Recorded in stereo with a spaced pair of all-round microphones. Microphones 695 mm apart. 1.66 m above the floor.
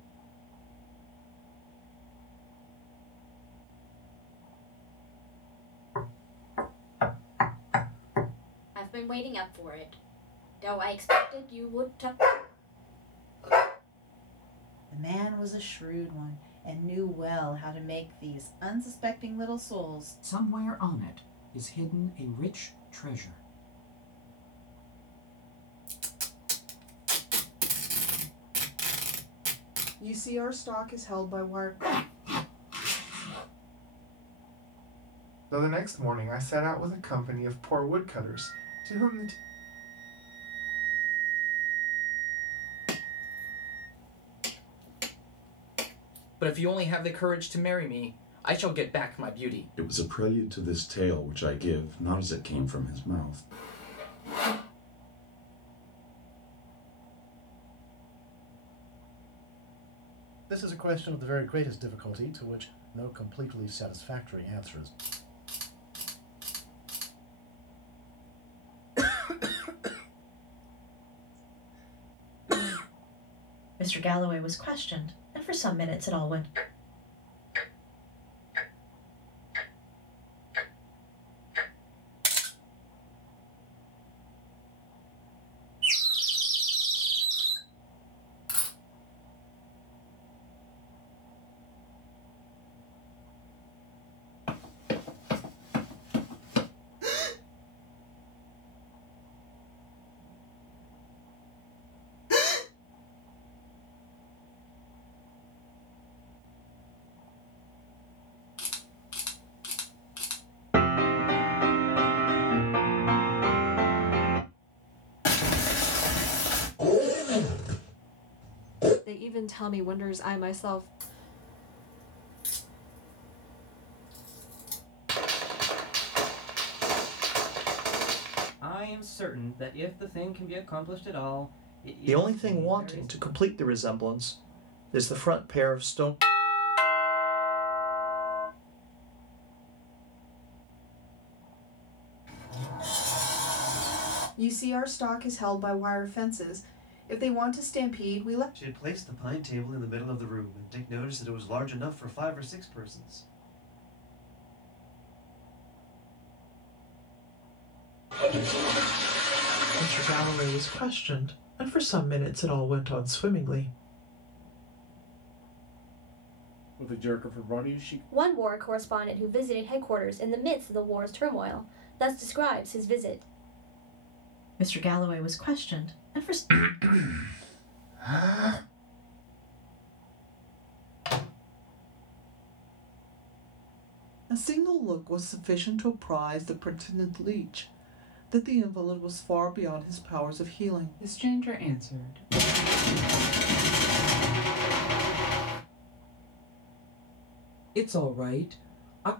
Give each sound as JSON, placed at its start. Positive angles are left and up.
{"t": 6.0, "sound": "knocking", "side_deg": 35, "distance_m": 0.7}
{"t": 8.8, "sound": "a woman speaking", "side_deg": 70, "distance_m": 1.5}
{"t": 11.1, "sound": "a dog barking", "side_deg": 45, "distance_m": 2.0}
{"t": 14.9, "sound": "a woman speaking", "side_deg": -80, "distance_m": 1.2}
{"t": 20.2, "sound": "a woman speaking", "side_deg": 70, "distance_m": 1.8}
{"t": 25.9, "sound": "tape being pulled", "side_deg": -40, "distance_m": 0.6}
{"t": 30.0, "sound": "a woman speaking", "side_deg": 5, "distance_m": 0.7}
{"t": 31.8, "sound": "a zipper", "side_deg": 35, "distance_m": 2.0}
{"t": 35.5, "sound": "a man speaking", "side_deg": -50, "distance_m": 0.8}
{"t": 38.3, "sound": "a flute", "side_deg": -30, "distance_m": 1.3}
{"t": 42.9, "sound": "chopping", "side_deg": -15, "distance_m": 0.8}
{"t": 46.4, "sound": "a man speaking", "side_deg": 85, "distance_m": 0.9}
{"t": 49.8, "sound": "a man speaking", "side_deg": 20, "distance_m": 0.9}
{"t": 53.5, "sound": "sawing", "side_deg": 45, "distance_m": 0.6}
{"t": 60.5, "sound": "a man speaking", "side_deg": -45, "distance_m": 0.6}
{"t": 65.0, "sound": "a camera shutter", "side_deg": -55, "distance_m": 1.1}
{"t": 69.0, "sound": "a cough", "side_deg": -5, "distance_m": 0.5}
{"t": 73.8, "sound": "a woman speaking", "side_deg": 70, "distance_m": 1.6}
{"t": 76.5, "sound": "ticking", "side_deg": 40, "distance_m": 1.3}
{"t": 82.2, "sound": "a camera shutter", "side_deg": -35, "distance_m": 0.7}
{"t": 85.8, "sound": "a bird", "side_deg": -55, "distance_m": 0.8}
{"t": 88.5, "sound": "a dropped coin", "side_deg": 5, "distance_m": 1.8}
{"t": 94.5, "sound": "running footsteps", "side_deg": 40, "distance_m": 2.0}
{"t": 97.0, "sound": "a gasp", "side_deg": -55, "distance_m": 0.5}
{"t": 102.3, "sound": "a gasp", "side_deg": 45, "distance_m": 0.8}
{"t": 108.6, "sound": "a camera shutter", "side_deg": 25, "distance_m": 0.7}
{"t": 110.7, "sound": "a piano", "side_deg": -5, "distance_m": 0.8}
{"t": 115.2, "sound": "crumpling", "side_deg": 45, "distance_m": 0.9}
{"t": 116.8, "sound": "a zipper", "side_deg": 45, "distance_m": 1.8}
{"t": 119.1, "sound": "a woman speaking", "side_deg": 70, "distance_m": 0.6}
{"t": 121.0, "sound": "a crack", "side_deg": 70, "distance_m": 1.5}
{"t": 125.1, "sound": "a gunshot", "side_deg": -60, "distance_m": 0.7}
{"t": 128.6, "sound": "a man speaking", "side_deg": 60, "distance_m": 1.4}
{"t": 132.1, "sound": "a man speaking", "side_deg": -65, "distance_m": 0.6}
{"t": 136.2, "sound": "a doorbell", "side_deg": 65, "distance_m": 1.6}
{"t": 142.3, "sound": "a sliding door", "side_deg": 15, "distance_m": 1.0}
{"t": 144.4, "sound": "a woman speaking", "side_deg": 70, "distance_m": 1.3}
{"t": 148.6, "sound": "a man speaking", "side_deg": 55, "distance_m": 1.6}
{"t": 158.1, "sound": "a toilet flushing", "side_deg": -10, "distance_m": 0.7}
{"t": 159.8, "sound": "a woman speaking", "side_deg": 45, "distance_m": 1.4}
{"t": 166.8, "sound": "a man speaking", "side_deg": 50, "distance_m": 0.5}
{"t": 168.1, "sound": "a woman speaking", "side_deg": -55, "distance_m": 0.6}
{"t": 174.6, "sound": "a woman speaking", "side_deg": 65, "distance_m": 1.8}
{"t": 176.5, "sound": "breathing", "side_deg": -45, "distance_m": 0.6}
{"t": 181.1, "sound": "a microwave", "side_deg": 60, "distance_m": 0.7}
{"t": 184.3, "sound": "a woman speaking", "side_deg": -70, "distance_m": 0.7}
{"t": 191.0, "sound": "a woman speaking", "side_deg": 70, "distance_m": 1.6}
{"t": 192.3, "sound": "dishes clattering", "side_deg": 30, "distance_m": 0.7}
{"t": 197.8, "sound": "a woman speaking", "side_deg": 50, "distance_m": 1.3}